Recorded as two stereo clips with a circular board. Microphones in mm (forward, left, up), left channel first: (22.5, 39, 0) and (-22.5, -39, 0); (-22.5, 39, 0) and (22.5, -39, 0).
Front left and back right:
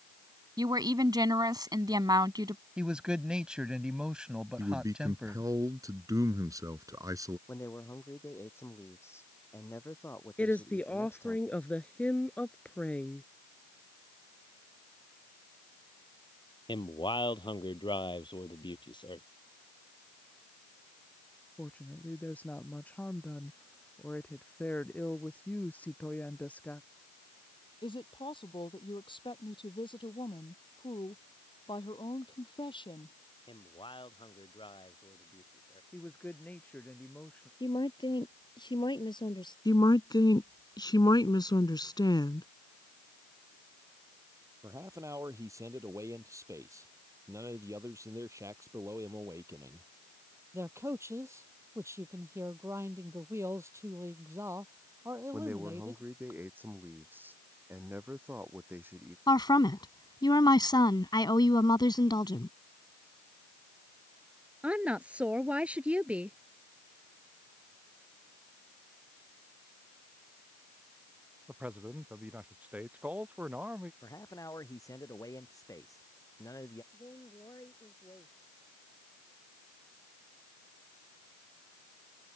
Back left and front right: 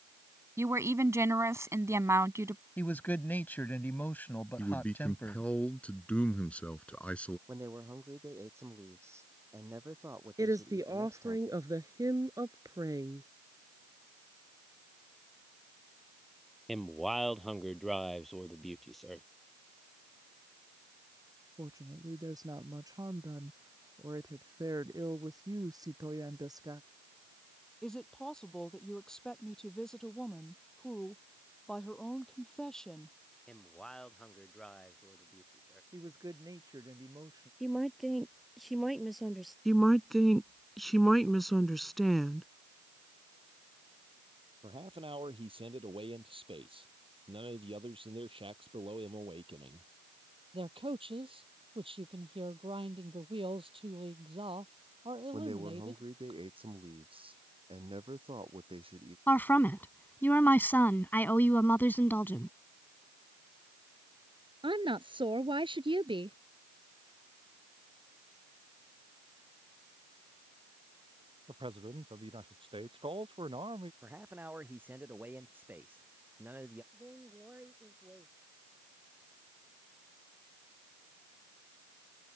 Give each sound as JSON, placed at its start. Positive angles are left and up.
{"t": 0.6, "sound": "a woman speaking", "azimuth_deg": -105}
{"t": 2.8, "sound": "a man speaking", "azimuth_deg": 170}
{"t": 4.6, "sound": "a man speaking", "azimuth_deg": -165}
{"t": 7.5, "sound": "a man speaking", "azimuth_deg": 0}
{"t": 10.4, "sound": "a woman speaking", "azimuth_deg": -15}
{"t": 16.7, "sound": "a man speaking", "azimuth_deg": 30}
{"t": 21.6, "sound": "a woman speaking", "azimuth_deg": -15}
{"t": 27.8, "sound": "a woman speaking", "azimuth_deg": 35}
{"t": 33.5, "sound": "a man speaking", "azimuth_deg": 40}
{"t": 35.9, "sound": "a man speaking", "azimuth_deg": -15}
{"t": 37.6, "sound": "a woman speaking", "azimuth_deg": 30}
{"t": 39.6, "sound": "a woman speaking", "azimuth_deg": 30}
{"t": 44.6, "sound": "a man speaking", "azimuth_deg": -65}
{"t": 50.5, "sound": "a man speaking", "azimuth_deg": -60}
{"t": 55.3, "sound": "a man speaking", "azimuth_deg": -50}
{"t": 59.3, "sound": "a woman speaking", "azimuth_deg": 55}
{"t": 64.6, "sound": "a woman speaking", "azimuth_deg": -45}
{"t": 71.5, "sound": "a man speaking", "azimuth_deg": -45}
{"t": 74.0, "sound": "a man speaking", "azimuth_deg": 10}
{"t": 76.9, "sound": "a woman speaking", "azimuth_deg": 10}